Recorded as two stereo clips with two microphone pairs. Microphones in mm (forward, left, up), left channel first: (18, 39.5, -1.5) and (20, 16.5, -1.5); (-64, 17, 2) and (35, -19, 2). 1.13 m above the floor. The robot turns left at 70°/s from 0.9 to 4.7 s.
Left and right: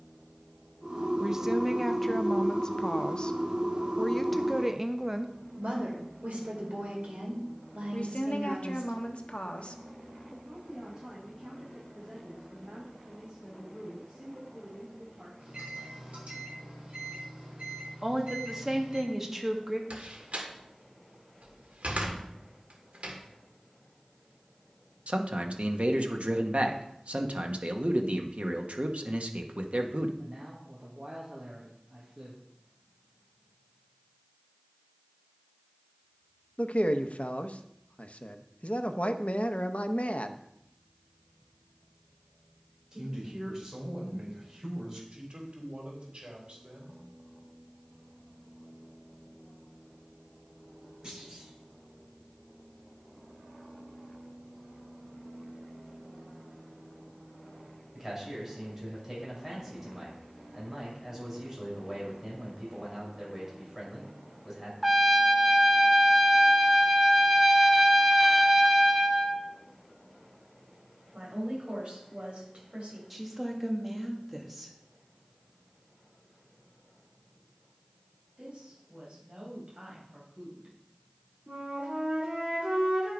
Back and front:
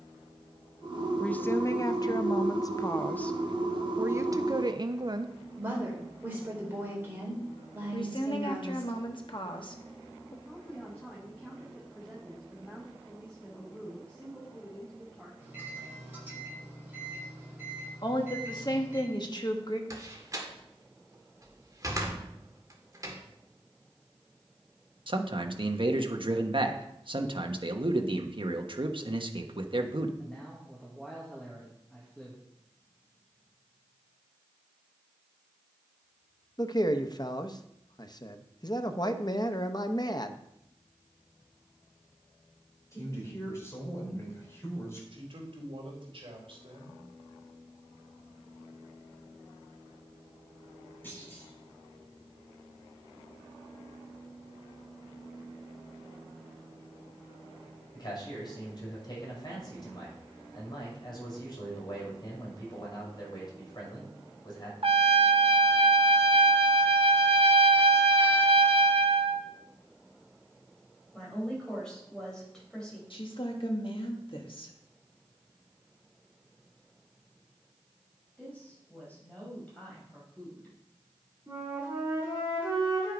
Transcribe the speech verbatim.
Resuming after a moment's pause. Were you to go to England? Mother, whispered the boy again, laying his finger Resuming after a moment's pause. Promptly on time, the counterfeit presentment from the mounted policeman in the room singled into the park. Only that the same thing is true of Greek. Sometimes the invaders were driven back. Sometimes they eluded the imperial troops and escaped with their booty. And now, with a wild hilarity, I flew. Look here, you fellows, I said. Is that a white man or am I mad? Seemed to hear someone make humorous. She took to one of the chaps then. The cashier seemed to have taken a fancy to Mike, and Mike, as was usually the way with him when people went out of their way to be friendly, was happy. My only course was to proceed. She's like a mantis. This was no time for food.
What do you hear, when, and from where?
1.2 s a woman speaking: 125° right, 0.6 m; by 5.3 s 10° right, 0.6 m
5.6 s a woman speaking: 90° right, 4.5 m
7.9 s a woman speaking: 125° left, 1.4 m
10.4 s a woman speaking: 120° right, 6.5 m
15.4 s a microwave: 95° right, 5.5 m
18.0 s a woman speaking: 155° right, 1.5 m
19.9 s a door slam: 80° right, 1.8 m
25.1 s a man speaking: 60° right, 1.1 m
30.2 s a man speaking: 115° right, 1.9 m
36.6 s a man speaking: 110° left, 0.8 m
42.9 s a man speaking: 140° right, 4 m
45.1 s a man speaking: 55° right, 3.5 m
51.0 s a clunk: 130° right, 5 m
57.9 s a man speaking: 150° right, 6 m
64.8 s a trumpet: straight ahead, 0.9 m
71.1 s a woman speaking: 120° right, 5 m
73.1 s a woman speaking: 165° right, 1.9 m
78.4 s a woman speaking: 125° right, 5 m
81.5 s a flute: 100° right, 5.5 m